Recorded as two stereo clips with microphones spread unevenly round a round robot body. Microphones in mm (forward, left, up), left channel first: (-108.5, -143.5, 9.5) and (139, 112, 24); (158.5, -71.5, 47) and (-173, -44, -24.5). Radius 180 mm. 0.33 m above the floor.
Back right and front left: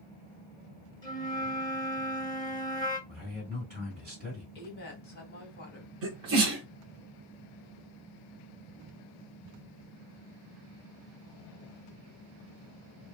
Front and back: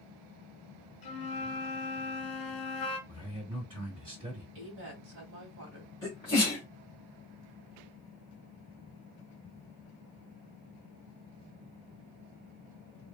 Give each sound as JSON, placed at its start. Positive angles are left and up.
{"t": 1.0, "sound": "a flute", "azimuth_deg": -75, "distance_m": 1.3}
{"t": 3.1, "sound": "a man speaking", "azimuth_deg": 115, "distance_m": 2.0}
{"t": 4.5, "sound": "a woman speaking", "azimuth_deg": 175, "distance_m": 1.8}
{"t": 6.0, "sound": "a sneeze", "azimuth_deg": 80, "distance_m": 1.1}